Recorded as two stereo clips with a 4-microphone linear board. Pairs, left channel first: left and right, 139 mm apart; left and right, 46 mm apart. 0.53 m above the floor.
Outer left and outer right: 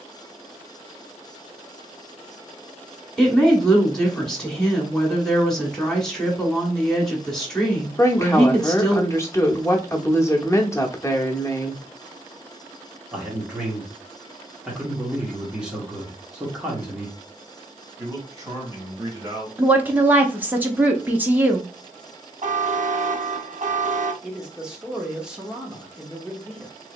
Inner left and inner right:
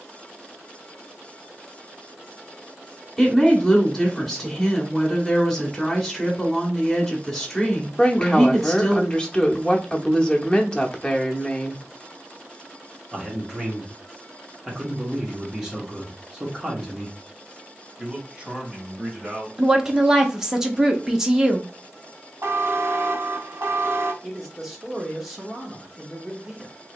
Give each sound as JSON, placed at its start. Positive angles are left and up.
{"t": 3.2, "sound": "a woman speaking", "side_deg": 5, "distance_m": 1.2}
{"t": 8.0, "sound": "a woman speaking", "side_deg": 20, "distance_m": 0.8}
{"t": 13.1, "sound": "a man speaking", "side_deg": -5, "distance_m": 1.5}
{"t": 18.0, "sound": "a man speaking", "side_deg": -20, "distance_m": 1.4}
{"t": 19.6, "sound": "a woman speaking", "side_deg": -15, "distance_m": 0.7}
{"t": 22.4, "sound": "a buzzer", "side_deg": -65, "distance_m": 0.6}
{"t": 24.2, "sound": "a man speaking", "side_deg": -5, "distance_m": 1.2}